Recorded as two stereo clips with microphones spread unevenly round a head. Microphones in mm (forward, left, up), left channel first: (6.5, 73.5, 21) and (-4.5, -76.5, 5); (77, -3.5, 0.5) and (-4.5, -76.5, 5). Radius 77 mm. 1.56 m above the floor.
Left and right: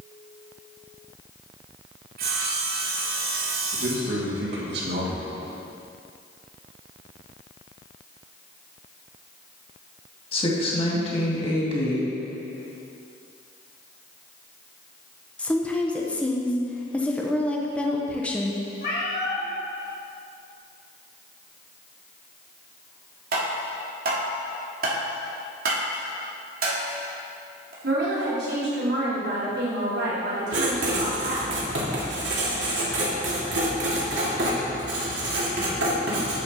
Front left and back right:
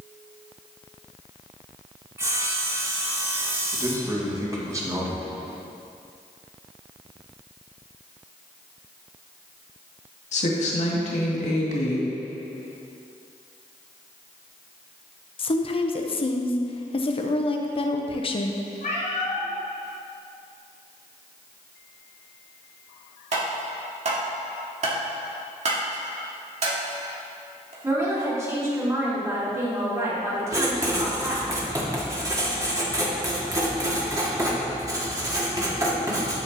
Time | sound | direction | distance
2.2 | sawing | 85° right | 1.6 m
3.7 | a man speaking | 75° right | 2.5 m
10.3 | a woman speaking | 30° left | 2 m
15.4 | a woman speaking | 5° left | 0.9 m
18.8 | a cat meowing | 70° left | 3 m
23.3 | tapping | 125° right | 2 m
27.8 | a woman speaking | 75° right | 3.5 m
30.5 | writing | 80° right | 2 m